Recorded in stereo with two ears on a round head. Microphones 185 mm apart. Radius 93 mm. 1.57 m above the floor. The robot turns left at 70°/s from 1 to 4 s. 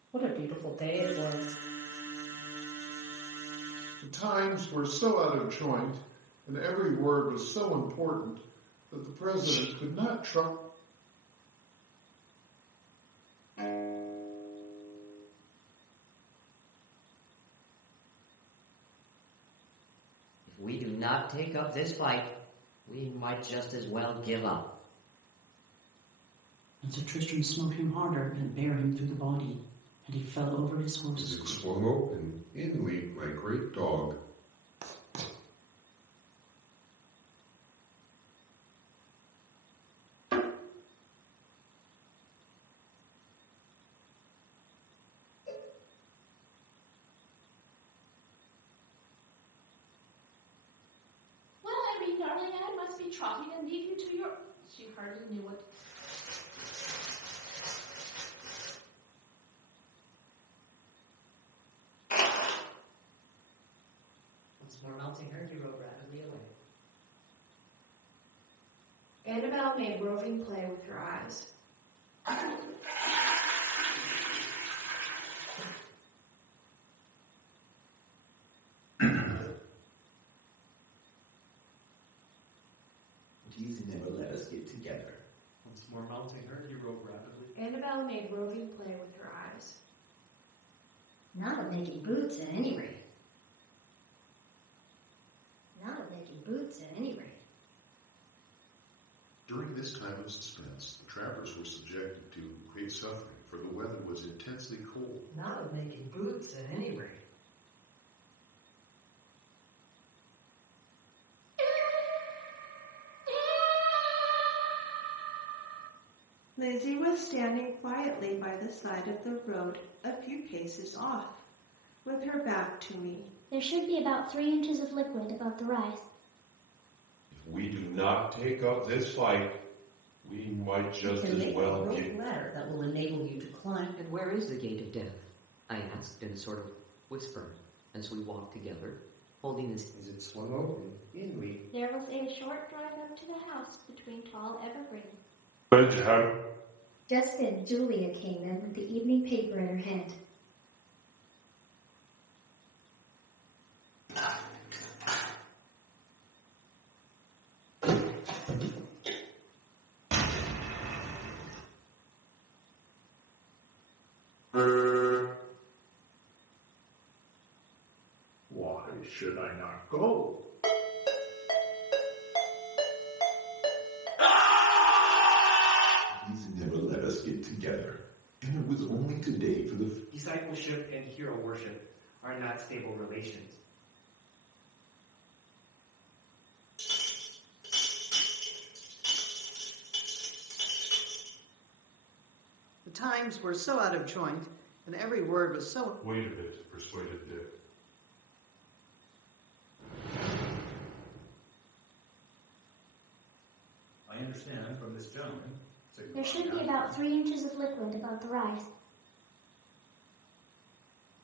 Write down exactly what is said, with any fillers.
What a beautiful day it was. The times were so out of joint, and every word was so important, that the president could not trust. If we do not take up this fight, we might just as well give up. And Sir Tristram smote him harder and bare him through the body, and he fell over his horse. As it swung open, in leaped my great dog. Darling, I must be trotting and leave you to your... She hardly knew it. Once more mounting her, he rode rapidly away. Annabelle made roving play with her eyes. Please never let us get together. Once more mounting her, he rode rapidly. Annabelle made roving play with her eyes. Not of making boots at any rate. Not of making boots at any rate. During this time of suspense, the trappers were subjected to great suffering, for the weather was intensely cold. Not of making boots at any rate. Lizzie was standing quietly by the side of the road, a few paces off, with her back to me. There should be about three inches of liquid above the rise. If we do not take up this fight, we might just as well get... a ladder that will enable you to climb. And where is the gate of death? I asked in a sort of whisper as we walked together, holding this... As it swung open, in we... There was a short drive up to the house between tall evergreens. Just then Julia came in with the evening paper in her hand. Why should I not go? Get together, and it was only today for the discipleship and hero worship are not stable relations. The times were so out of joint, and every word was so... Wait a bit, persuaded Dick. I understand from this gentleman. There should be about three inches of liquid above the rise.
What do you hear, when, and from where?
0.1 s a woman speaking: 170° left, 0.7 m; by 1.6 s 125° left, 0.7 m
4.0 s a man speaking: 35° right (ahead or behind), 0.6 m
9.4 s whispering: 20° left (ahead or behind), 0.6 m
13.6 s a guitar: 45° left (ahead or behind), 1.2 m
20.5 s a man speaking: 45° left (ahead or behind), 0.5 m
26.8 s a woman speaking: 30° right (ahead or behind), 1.0 m
31.2 s a man speaking: centre (ahead or behind), 1.3 m
34.8 s writing: 35° right (ahead or behind), 0.5 m
40.3 s a thud: 20° right (ahead or behind), 1.1 m
45.5 s a cowbell: 35° left (ahead or behind), 0.5 m
51.6 s a woman speaking: 25° right (ahead or behind), 1.2 m
55.7 s tearing paper: 35° left (ahead or behind), 1.8 m
62.1 s crushing: 40° left (ahead or behind), 0.7 m
64.6 s a man speaking: 65° left (ahead or behind), 1.9 m
69.2 s a woman speaking: 30° left (ahead or behind), 2 m
72.2 s a toilet flushing: 10° right (ahead or behind), 0.7 m
79.0 s throat clearing: 75° left (ahead or behind), 1.0 m
83.4 s a man speaking: 30° left (ahead or behind), 1.9 m
85.6 s a man speaking: 80° left, 0.7 m
87.5 s a woman speaking: 75° left (ahead or behind), 0.9 m
91.3 s a woman speaking: 50° left (ahead or behind), 0.9 m
95.8 s a woman speaking: 30° right (ahead or behind), 0.6 m
99.5 s a man speaking: 75° left (ahead or behind), 1.0 m
105.3 s a woman speaking: 35° left (ahead or behind), 2 m
111.6 s singing: 50° right (ahead or behind), 0.6 m
116.6 s a woman speaking: 50° left (ahead or behind), 0.6 m
123.5 s a woman speaking: 25° right (ahead or behind), 0.6 m
127.3 s a man speaking: 50° right (ahead or behind), 0.9 m
131.0 s a woman speaking: 5° left (ahead or behind), 0.9 m
134.0 s a man speaking: 5° right (ahead or behind), 0.7 m
139.9 s a man speaking: 15° right (ahead or behind), 1.0 m
141.7 s a woman speaking: 25° left (ahead or behind), 0.6 m
145.7 s hammering: 5° right (ahead or behind), 0.6 m
147.1 s a woman speaking: 40° left (ahead or behind), 0.8 m
154.1 s a dropped coin: 35° left (ahead or behind), 1.7 m
157.8 s a thud: 20° right (ahead or behind), 1.6 m
160.1 s an explosion: 35° right (ahead or behind), 1.2 m
164.5 s typing on a keyboard: 80° left, 1.9 m
168.5 s a man speaking: 40° left (ahead or behind), 1.2 m
170.6 s a ringtone: 20° left (ahead or behind), 0.6 m
174.2 s a scream: 65° left (ahead or behind), 0.9 m
176.1 s a man speaking: 35° right (ahead or behind), 0.9 m
180.1 s a man speaking: 65° left (ahead or behind), 1.7 m
186.8 s a clink: 15° left (ahead or behind), 1.7 m
192.9 s a man speaking: 65° right (ahead or behind), 0.5 m
196.0 s a man speaking: 40° left (ahead or behind), 2 m
199.8 s a whoosh: 25° right (ahead or behind), 1.1 m
204.1 s a man speaking: 15° left (ahead or behind), 1.7 m
206.1 s a woman speaking: 15° right (ahead or behind), 0.9 m